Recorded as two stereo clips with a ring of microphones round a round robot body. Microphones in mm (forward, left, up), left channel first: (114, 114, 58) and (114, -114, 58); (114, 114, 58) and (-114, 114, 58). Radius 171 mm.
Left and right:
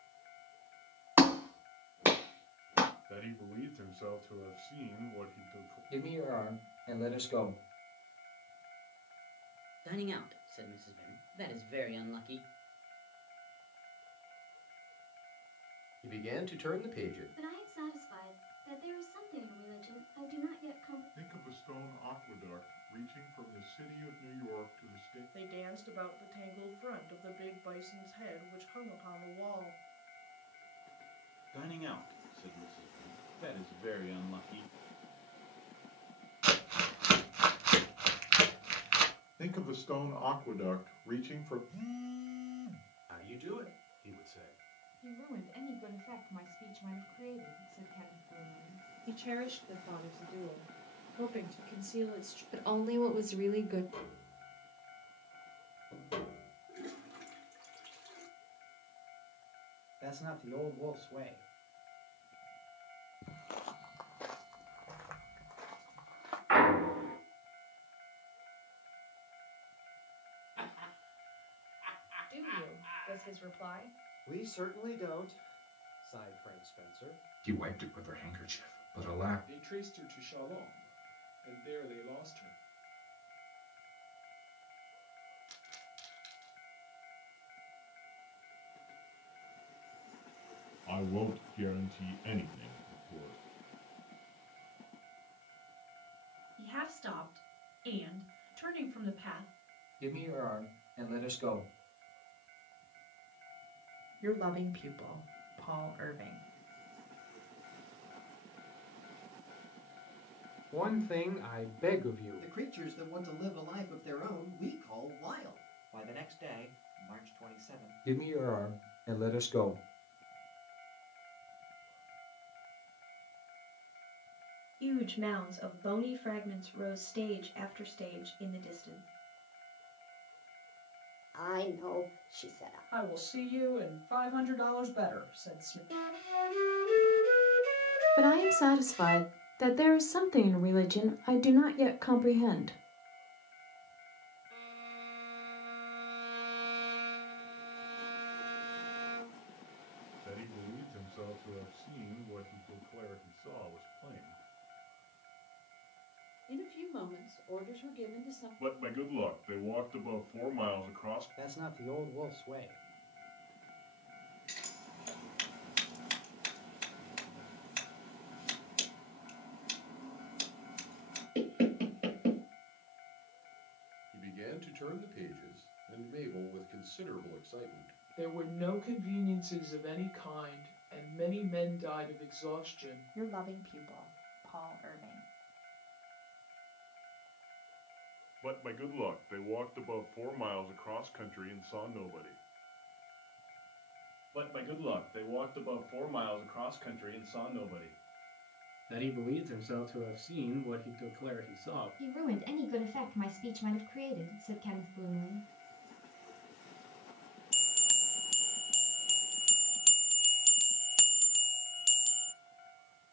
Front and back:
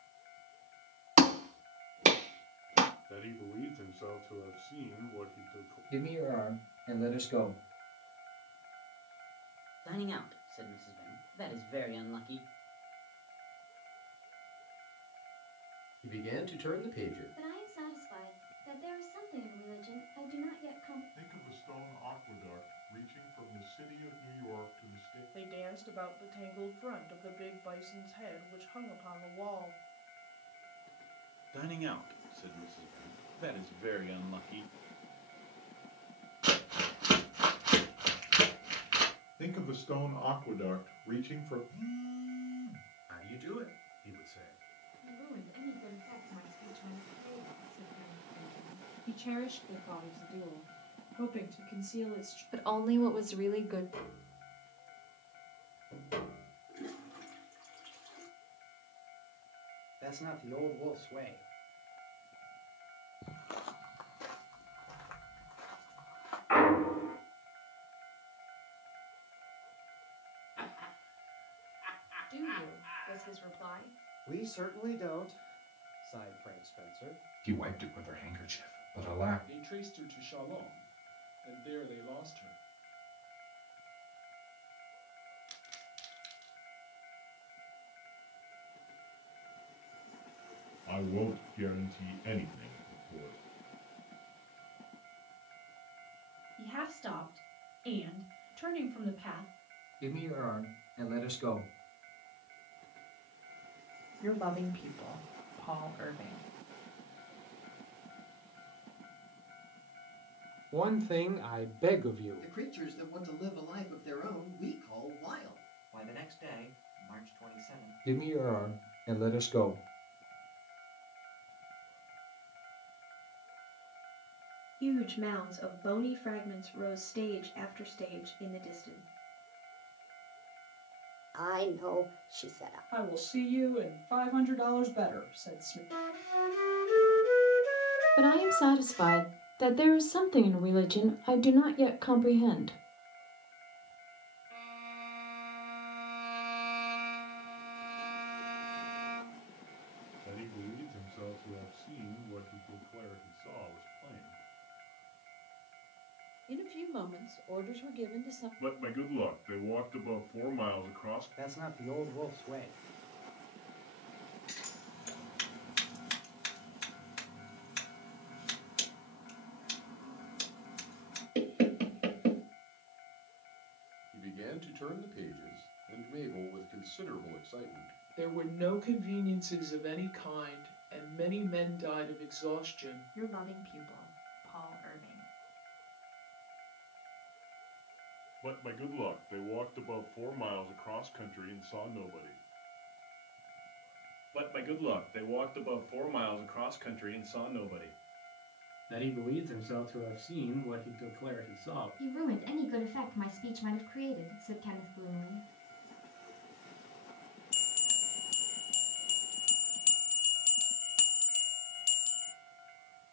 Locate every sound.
1.2 s a clap: 165° right, 1.1 m
3.1 s a man speaking: 55° right, 1.8 m
5.9 s a man speaking: 35° left, 1.8 m
9.8 s a man speaking: 70° right, 1.1 m
16.0 s a man speaking: 5° left, 2 m
17.4 s a woman speaking: 110° right, 2 m
21.1 s a man speaking: 90° right, 3 m
25.3 s a woman speaking: 95° right, 1.4 m
31.5 s a man speaking: 175° left, 1.1 m
36.4 s crumpling: 100° right, 1.0 m
39.4 s a man speaking: 10° left, 1.6 m
41.7 s a phone buzzing: straight ahead, 1.0 m
43.1 s a man speaking: 35° right, 3 m
45.0 s a woman speaking: 35° right, 2 m
49.1 s a woman speaking: 50° right, 1.4 m
52.5 s a woman speaking: 95° right, 1.0 m
53.9 s tapping: 35° left, 1.4 m
56.7 s a toilet flushing: 55° right, 2.5 m
60.0 s a man speaking: 140° right, 1.4 m
63.2 s footsteps: 70° left, 0.5 m; by 66.4 s 20° right, 2 m
66.5 s a clunk: 55° right, 1.5 m
70.6 s laughter: 30° right, 3 m
72.3 s a woman speaking: 10° left, 2 m
74.3 s a man speaking: 50° left, 1.3 m
77.4 s a man speaking: 100° right, 2.5 m
79.5 s a man speaking: 120° right, 1.4 m
85.5 s a pop: 135° right, 1.4 m
90.9 s a man speaking: 35° left, 2.5 m
96.6 s a woman speaking: 90° right, 2.5 m
100.0 s a man speaking: 40° right, 3 m
104.2 s a woman speaking: 85° right, 1.5 m
110.7 s a man speaking: 165° left, 0.9 m
112.4 s a man speaking: 30° right, 2.5 m
115.9 s a man speaking: 40° right, 2 m
118.0 s a man speaking: 40° left, 1.1 m
124.8 s a woman speaking: 55° right, 2 m
131.3 s a woman speaking: 135° left, 0.9 m
132.9 s a woman speaking: 125° right, 2 m
135.9 s a flute: 35° right, 3 m
138.2 s a woman speaking: 35° left, 1.0 m
144.5 s a violin: 125° right, 1.8 m
150.2 s a man speaking: 110° right, 2.5 m
156.5 s a woman speaking: 140° left, 1.0 m
158.6 s a man speaking: 25° right, 2.5 m
161.4 s a man speaking: 65° right, 1.0 m
164.5 s scissors: 40° right, 3 m
171.3 s knocking: 135° right, 1.2 m
174.1 s a man speaking: 115° right, 1.1 m
178.2 s a woman speaking: 170° right, 1.3 m
183.2 s a woman speaking: 20° right, 1.7 m
188.4 s a man speaking: 20° right, 1.1 m
194.3 s a man speaking: 155° right, 1.3 m
198.9 s a man speaking: 45° right, 3 m
202.0 s a woman speaking: 35° right, 3 m
207.5 s a bell: straight ahead, 0.6 m